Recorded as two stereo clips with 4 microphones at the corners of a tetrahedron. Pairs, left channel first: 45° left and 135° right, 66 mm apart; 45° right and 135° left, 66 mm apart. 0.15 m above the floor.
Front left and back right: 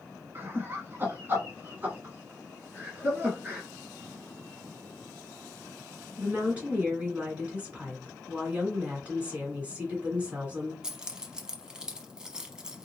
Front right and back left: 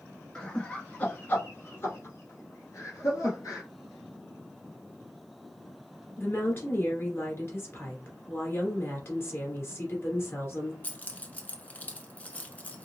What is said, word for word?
The mountaineer relighted his pipe, while young Matt and Sammy seated themselves on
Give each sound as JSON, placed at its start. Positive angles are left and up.
{"t": 0.3, "sound": "laughter", "azimuth_deg": -115, "distance_m": 1.5}
{"t": 6.2, "sound": "a woman speaking", "azimuth_deg": -75, "distance_m": 2.0}
{"t": 10.8, "sound": "keys jangling", "azimuth_deg": -75, "distance_m": 0.8}